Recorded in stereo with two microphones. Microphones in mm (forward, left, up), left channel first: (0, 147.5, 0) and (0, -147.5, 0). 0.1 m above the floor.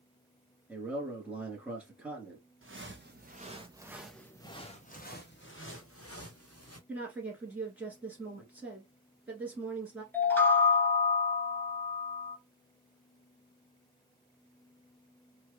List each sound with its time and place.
0.7 s a man speaking: 5° right (ahead or behind), 1.4 m
2.6 s footsteps: 45° right (ahead or behind), 1.0 m; by 6.8 s 55° left (ahead or behind), 1.6 m
6.9 s a woman speaking: 5° right (ahead or behind), 1.3 m
10.1 s a chime: 5° left (ahead or behind), 0.7 m